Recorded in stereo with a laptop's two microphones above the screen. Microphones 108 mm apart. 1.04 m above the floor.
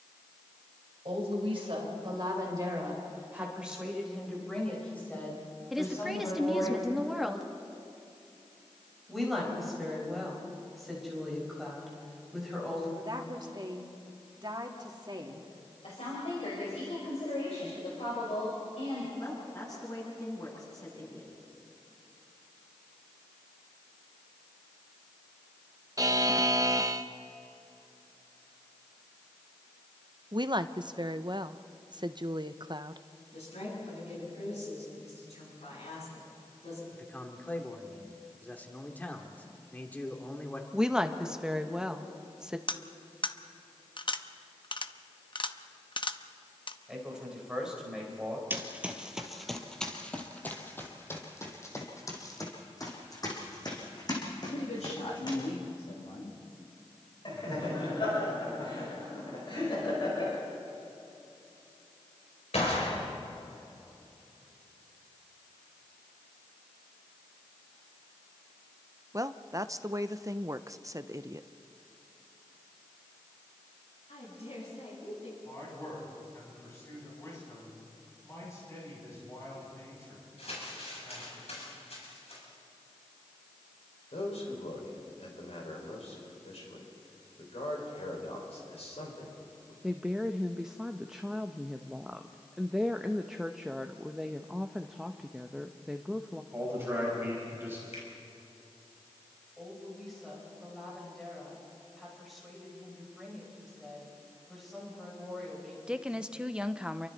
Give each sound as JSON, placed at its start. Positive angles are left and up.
{"t": 1.1, "sound": "a woman speaking", "side_deg": -60, "distance_m": 4.0}
{"t": 5.7, "sound": "a woman speaking", "side_deg": 0, "distance_m": 2.0}
{"t": 9.1, "sound": "a woman speaking", "side_deg": 0, "distance_m": 4.5}
{"t": 13.0, "sound": "a woman speaking", "side_deg": -40, "distance_m": 2.5}
{"t": 15.8, "sound": "a woman speaking", "side_deg": 75, "distance_m": 4.5}
{"t": 19.2, "sound": "a woman speaking", "side_deg": 35, "distance_m": 8.5}
{"t": 26.0, "sound": "a buzzer", "side_deg": -35, "distance_m": 0.6}
{"t": 30.3, "sound": "a woman speaking", "side_deg": -45, "distance_m": 0.6}
{"t": 33.3, "sound": "a woman speaking", "side_deg": 85, "distance_m": 9.0}
{"t": 36.9, "sound": "a man speaking", "side_deg": 15, "distance_m": 2.5}
{"t": 40.7, "sound": "a woman speaking", "side_deg": -5, "distance_m": 1.4}
{"t": 42.7, "sound": "cutlery clinking", "side_deg": 45, "distance_m": 0.8}
{"t": 46.9, "sound": "a man speaking", "side_deg": -5, "distance_m": 4.0}
{"t": 48.5, "sound": "running footsteps", "side_deg": -20, "distance_m": 1.5}
{"t": 54.5, "sound": "a man speaking", "side_deg": 75, "distance_m": 2.5}
{"t": 57.2, "sound": "laughter", "side_deg": 50, "distance_m": 5.5}
{"t": 62.5, "sound": "a gunshot", "side_deg": 80, "distance_m": 5.5}
{"t": 69.1, "sound": "a woman speaking", "side_deg": -30, "distance_m": 0.5}
{"t": 74.1, "sound": "a woman speaking", "side_deg": 85, "distance_m": 9.5}
{"t": 75.5, "sound": "a man speaking", "side_deg": 30, "distance_m": 7.5}
{"t": 80.4, "sound": "crumpling", "side_deg": 75, "distance_m": 7.5}
{"t": 84.1, "sound": "a man speaking", "side_deg": 75, "distance_m": 5.0}
{"t": 89.8, "sound": "a woman speaking", "side_deg": -5, "distance_m": 0.8}
{"t": 96.5, "sound": "a man speaking", "side_deg": -20, "distance_m": 5.0}
{"t": 97.9, "sound": "a finger snap", "side_deg": 80, "distance_m": 5.5}
{"t": 99.6, "sound": "a woman speaking", "side_deg": 0, "distance_m": 5.5}
{"t": 105.9, "sound": "a woman speaking", "side_deg": -10, "distance_m": 0.5}